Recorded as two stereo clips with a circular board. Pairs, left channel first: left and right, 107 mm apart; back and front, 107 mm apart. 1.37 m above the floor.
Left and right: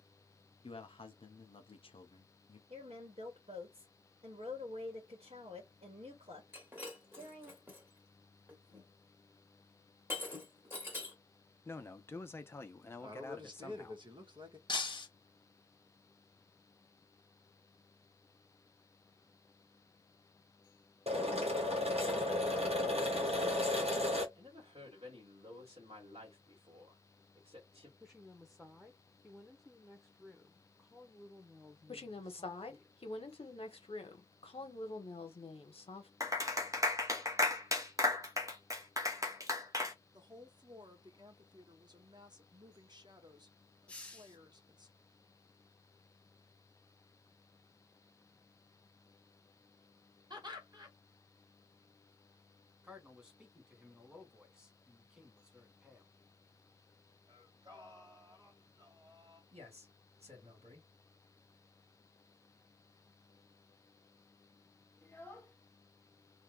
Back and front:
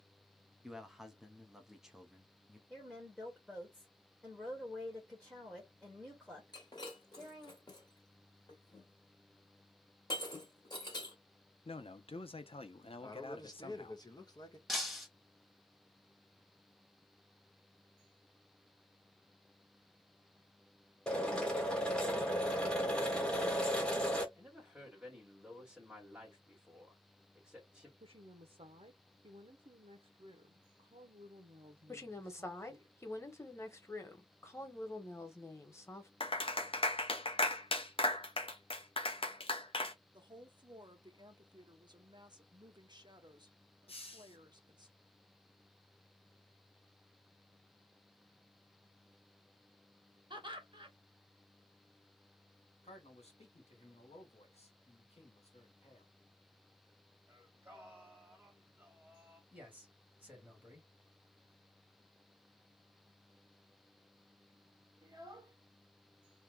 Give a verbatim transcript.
You have a husband and lovely children. You... Here men built boats and rowed away to Kachalik and Mukluk, carrying... No, no, do as I tell you, and I will I get out of this somehow. Because he looks like it. I never heard of any Lois in my life before, except pushing them aside. He went into the next room, calling Little Nell's name. Pushing them aside, he went into the next room, calling Little Nell's name softly. The whole floor of the amphitheater was a mass of moving shadows, of flares and... The Cardinal was speaking to him in a low voice, and the king was very pale. Yes, said Mowbray. No.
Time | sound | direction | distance
0.6 | a man speaking | 85° left | 0.8 m
2.7 | a woman speaking | 90° right | 1.3 m
6.5 | breaking glass | 155° right | 1.4 m
11.7 | a man speaking | 155° left | 0.6 m
13.0 | a man speaking | 130° right | 1.0 m
14.7 | breaking glass | 90° left | 0.8 m
21.1 | a drill | 100° right | 1.1 m
24.4 | a woman speaking | 80° right | 1.5 m
28.0 | a woman speaking | straight ahead | 0.6 m
31.9 | a woman speaking | 115° left | 0.9 m
36.2 | a clap | 150° right | 0.8 m
40.1 | a woman speaking | 45° right | 0.8 m
43.9 | a hiss | 170° left | 0.7 m
50.3 | laughter | 40° right | 1.3 m
52.8 | a man speaking | 170° right | 1.5 m
57.3 | singing | 65° right | 1.6 m
59.5 | a man speaking | 75° right | 1.8 m
65.0 | a child speaking | 30° left | 0.9 m